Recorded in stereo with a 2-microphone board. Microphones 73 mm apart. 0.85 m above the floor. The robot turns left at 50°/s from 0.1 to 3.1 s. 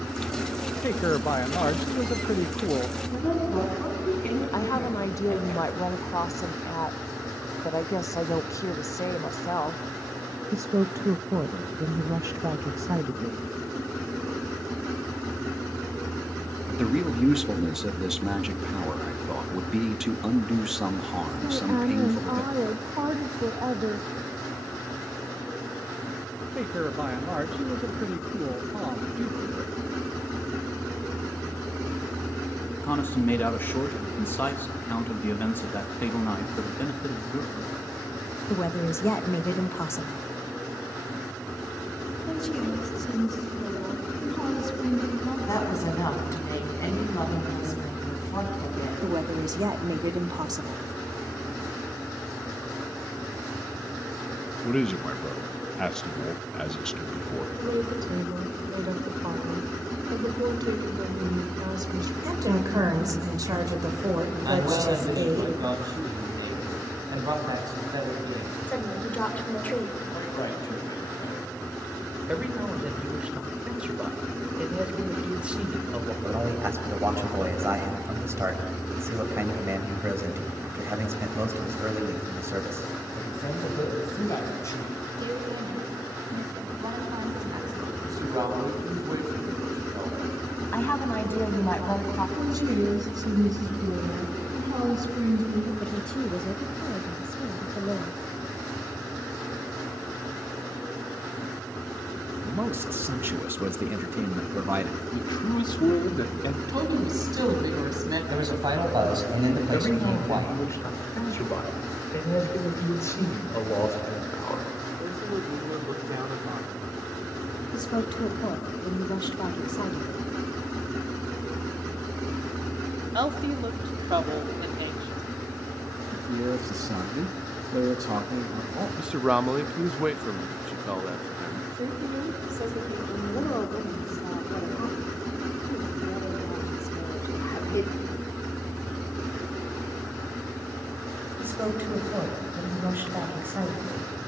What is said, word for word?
Taker, by and large, was a pretty cool. I have an idea you might run across him at, but I guess I don't care to say myself. He spoke to a porter, then he rushed back excitedly. The real usefulness of this magic power, I thought, would be to undo some harm, so some Anna painful event. I are parted forever. Taker, by and large, he was a pretty cool, calm figure. Coniston made out a short and concise account of the events of that fatal night for the benefit of the girl. The weather as yet made it impossible. That was enough to make any loving husband reflect again. The weather as yet made it impossible. What is it, my brother? Asked the wolf as it stood before him. Laid the table, made up the fire, and before taking her leave, asked Mister Captain Kearns, in charge of the fort, vouchsafed aid. I God choose you, maiden, and brought back some feathered game. Suddenly he dropped from the tree. Quite right, too, young fellow. Every now and then he would stop a passerby and ask him if he had seen a wolf. I would only ask him to watch a boy as I am from the start, and see what kind of a man he grows into, after having spent most of his early youth in the service. Then friend the bird flew out of the tree. Dear Leonard, Mister Valentine is an accident. Mister Rowley, please wait for me, Mister Talbot. I have an idea you might run across. Oh, cheers, said Missus Blaylock. And Hollis brings me. But he too was overpowered by the spirit of the Lord. Most sumptuous was the entertainment provided. The truest word that ever. Told you was still a vigorous man. There was a final buzz, and then the place Every became quiet. He would stop a passerby and ask him if he had seen a lost half hour. Ursula Winwood looked down upon him. He spoke to a porter, then he rushed back excitedly. Elsie looked troubled and anxious. Here at Society, they were talking on all... Mister Romilly, please wait for me, she called after him. Truthfully, says the king, when the little old woman saw what had happened, she was very much discouraged about it. He spoke to a porter, then he rushed back excitedly.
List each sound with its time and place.
0.8 s a man speaking: 145° left, 0.5 m; by 3.0 s 35° left, 0.5 m
3.1 s a woman speaking: 20° left (ahead or behind), 9 m
4.5 s a woman speaking: 45° left (ahead or behind), 0.7 m
10.5 s a woman speaking: 45° right (ahead or behind), 0.7 m
16.7 s a man speaking: 5° right (ahead or behind), 1.3 m
21.4 s a woman speaking: 45° right (ahead or behind), 0.7 m
26.6 s a man speaking: 15° right (ahead or behind), 0.9 m
32.8 s a man speaking: 30° left (ahead or behind), 1.2 m
38.5 s a woman speaking: 35° left (ahead or behind), 1.1 m
42.3 s a woman speaking: 5° left (ahead or behind), 7 m
45.5 s a woman speaking: 40° left (ahead or behind), 7 m
49.0 s a woman speaking: 60° right (ahead or behind), 1.4 m
54.6 s a man speaking: 10° left (ahead or behind), 0.7 m
57.6 s a woman speaking: 75° right (ahead or behind), 2.5 m
62.2 s a woman speaking: 60° right (ahead or behind), 3 m
64.4 s a man speaking: 65° right (ahead or behind), 5.5 m
68.7 s a woman speaking: 20° left (ahead or behind), 3 m
70.1 s a man speaking: 55° left (ahead or behind), 7 m
72.3 s a man speaking: 15° right (ahead or behind), 2.5 m
76.2 s a man speaking: 35° right (ahead or behind), 5 m
83.2 s a man speaking: 40° left (ahead or behind), 4.5 m
85.2 s a woman speaking: 70° right (ahead or behind), 6 m
88.0 s a man speaking: 55° right (ahead or behind), 6.5 m
90.7 s a woman speaking: 30° left (ahead or behind), 4.5 m
92.4 s a woman speaking: 65° right (ahead or behind), 7.5 m
95.8 s a woman speaking: 15° left (ahead or behind), 0.7 m
102.4 s a man speaking: 30° right (ahead or behind), 0.7 m
105.1 s a man speaking: 75° left (ahead or behind), 1.3 m
106.7 s a woman speaking: 65° right (ahead or behind), 5.5 m
108.3 s a man speaking: 75° right (ahead or behind), 5.5 m
109.7 s a man speaking: 40° left (ahead or behind), 3.5 m
115.0 s a man speaking: 50° right (ahead or behind), 3 m
117.7 s a woman speaking: 75° left (ahead or behind), 1.3 m
123.1 s a woman speaking: 80° right, 1.4 m
126.1 s a man speaking: 55° right (ahead or behind), 1.1 m
129.0 s a man speaking: 10° right (ahead or behind), 0.5 m
131.7 s a woman speaking: 70° right (ahead or behind), 2.5 m
133.1 s a woman speaking: 45° left (ahead or behind), 2.5 m
141.4 s a woman speaking: 30° right (ahead or behind), 5 m